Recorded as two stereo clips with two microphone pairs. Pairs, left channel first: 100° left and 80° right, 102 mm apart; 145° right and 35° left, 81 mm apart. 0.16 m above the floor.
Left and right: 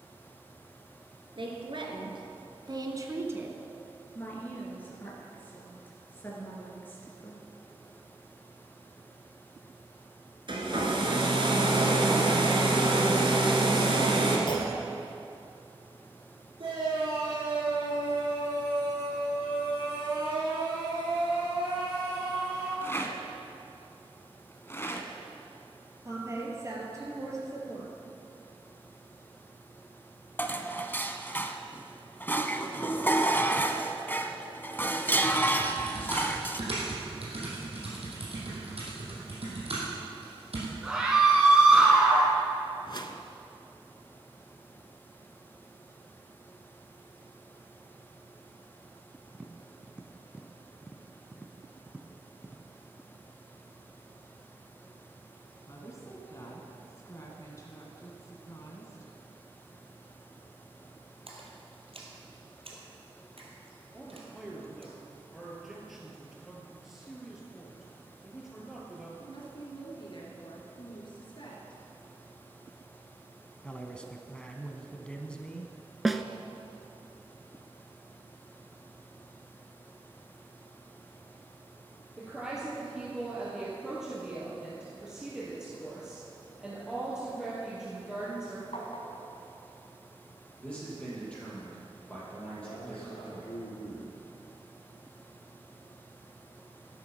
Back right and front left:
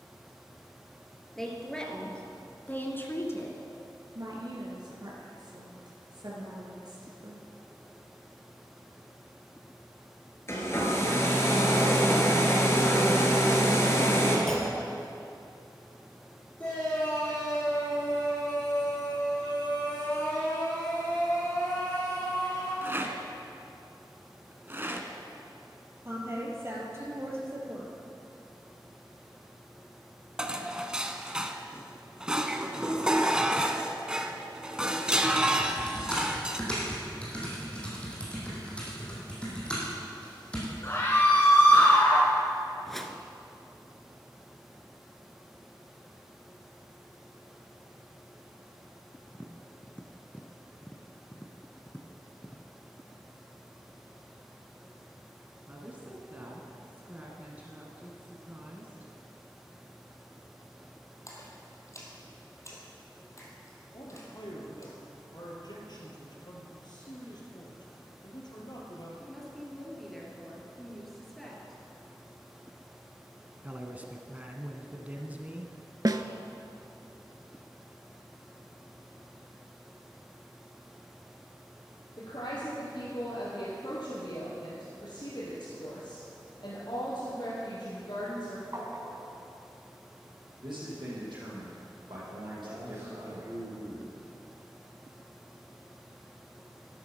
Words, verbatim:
They threatened, they entreated. My ears are excellent, said Margaret stiffly. Pompey saddled two horses at work. Shall I respect man when he condemns me? The cries of the people at the approach of the elephant preceded its course, and all took refuge in the gardens or park. This has been determined by horns of different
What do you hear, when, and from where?
1.4 s a woman speaking: 65° right, 2.5 m; by 3.6 s 145° right, 1.4 m
4.2 s a woman speaking: 30° left, 2 m
10.5 s a hair dryer: 100° right, 2 m
14.5 s a clunk: 130° left, 2.5 m
16.6 s a shout: 80° right, 3 m
22.8 s a rattle: 60° left, 1.1 m
26.1 s a woman speaking: 25° right, 3 m
30.4 s dishes clattering: 95° left, 0.7 m
35.6 s typing on a keyboard: 70° right, 3.5 m
40.8 s a scream: 155° right, 1.7 m
42.9 s a whoosh: 130° left, 0.8 m
49.3 s tapping: 140° right, 1.0 m
55.7 s a woman speaking: 85° left, 1.8 m
61.3 s a splash: 100° right, 2 m
63.9 s a man speaking: 165° right, 3 m
69.2 s a woman speaking: 125° left, 3 m
73.6 s a man speaking: 40° left, 1.0 m
76.0 s a snare drum: 10° left, 0.6 m
82.2 s a woman speaking: 165° right, 3.5 m
88.7 s tapping: 90° left, 4 m
90.6 s a man speaking: 20° left, 5.5 m
92.4 s a man speaking: 90° left, 4 m